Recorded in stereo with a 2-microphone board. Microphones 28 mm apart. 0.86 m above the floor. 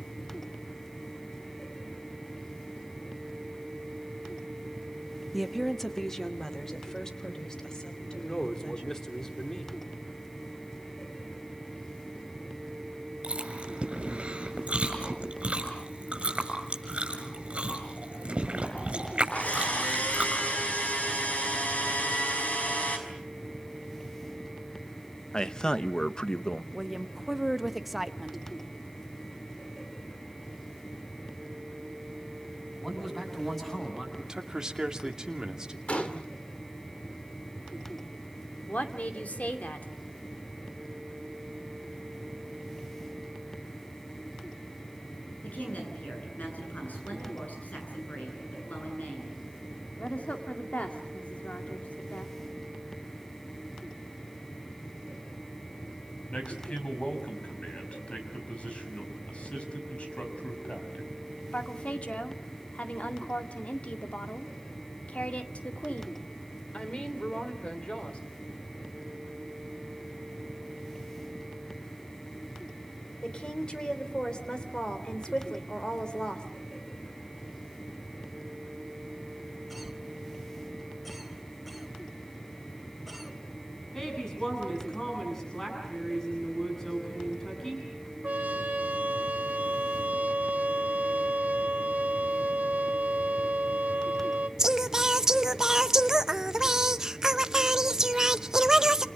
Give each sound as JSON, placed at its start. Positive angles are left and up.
{"t": 5.3, "sound": "a woman speaking", "side_deg": -10, "distance_m": 0.9}
{"t": 8.1, "sound": "a man speaking", "side_deg": 20, "distance_m": 3.0}
{"t": 13.2, "sound": "chewing", "side_deg": -45, "distance_m": 6.5}
{"t": 19.2, "sound": "a blender", "side_deg": 65, "distance_m": 6.0}
{"t": 25.3, "sound": "a man speaking", "side_deg": 30, "distance_m": 0.9}
{"t": 26.7, "sound": "a woman speaking", "side_deg": -5, "distance_m": 1.1}
{"t": 32.8, "sound": "a man speaking", "side_deg": 5, "distance_m": 7.0}
{"t": 34.2, "sound": "a man speaking", "side_deg": -25, "distance_m": 2.5}
{"t": 35.9, "sound": "a gunshot", "side_deg": 50, "distance_m": 2.5}
{"t": 38.7, "sound": "a woman speaking", "side_deg": 70, "distance_m": 2.5}
{"t": 45.4, "sound": "a woman speaking", "side_deg": 75, "distance_m": 10.0}
{"t": 50.0, "sound": "a woman speaking", "side_deg": 75, "distance_m": 2.0}
{"t": 56.3, "sound": "a man speaking", "side_deg": 50, "distance_m": 5.5}
{"t": 61.5, "sound": "a woman speaking", "side_deg": 55, "distance_m": 2.0}
{"t": 66.7, "sound": "a woman speaking", "side_deg": 40, "distance_m": 3.5}
{"t": 73.2, "sound": "a woman speaking", "side_deg": 35, "distance_m": 3.5}
{"t": 79.7, "sound": "a cough", "side_deg": 0, "distance_m": 3.5}
{"t": 83.9, "sound": "a woman speaking", "side_deg": 20, "distance_m": 8.5}
{"t": 88.2, "sound": "a trumpet", "side_deg": -80, "distance_m": 1.9}
{"t": 94.6, "sound": "singing", "side_deg": -25, "distance_m": 0.8}